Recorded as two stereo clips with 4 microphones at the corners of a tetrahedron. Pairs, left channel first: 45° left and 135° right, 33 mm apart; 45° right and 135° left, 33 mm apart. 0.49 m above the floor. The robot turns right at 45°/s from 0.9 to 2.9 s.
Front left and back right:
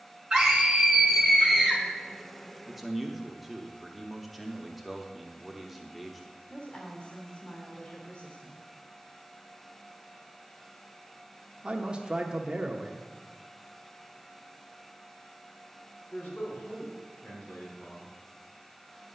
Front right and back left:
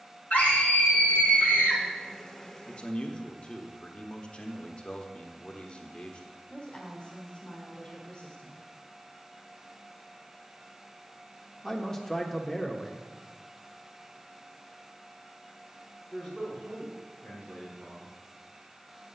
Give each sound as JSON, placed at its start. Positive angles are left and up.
{"t": 0.3, "sound": "a scream", "azimuth_deg": -60, "distance_m": 4.0}
{"t": 2.7, "sound": "a man speaking", "azimuth_deg": -55, "distance_m": 1.0}
{"t": 6.5, "sound": "a woman speaking", "azimuth_deg": 0, "distance_m": 1.8}
{"t": 11.6, "sound": "a man speaking", "azimuth_deg": -110, "distance_m": 0.7}
{"t": 16.1, "sound": "a man speaking", "azimuth_deg": 55, "distance_m": 3.5}